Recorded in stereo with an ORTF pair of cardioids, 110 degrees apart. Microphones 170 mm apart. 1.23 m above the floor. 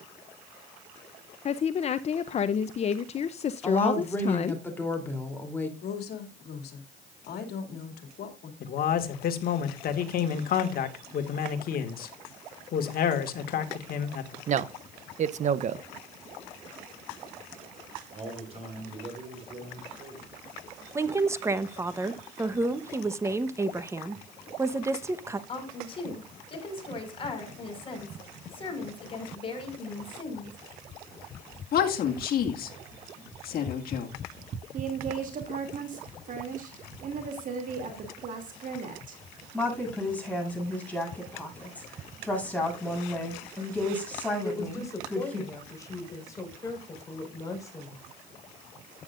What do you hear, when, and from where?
1.4 s a woman speaking: 35° left, 0.6 m
3.6 s a woman speaking: 10° left, 3 m
5.8 s a woman speaking: 65° left, 2.5 m
8.6 s a man speaking: 60° left, 1.9 m
14.5 s a man speaking: 45° right, 0.7 m
18.1 s a man speaking: 35° right, 4.5 m
20.9 s a woman speaking: 15° right, 0.9 m
25.5 s a woman speaking: 30° left, 5 m
31.7 s a woman speaking: 55° left, 2 m
34.7 s a woman speaking: 50° right, 2.5 m
39.5 s a woman speaking: 10° left, 8.5 m
44.4 s a woman speaking: 15° left, 4.5 m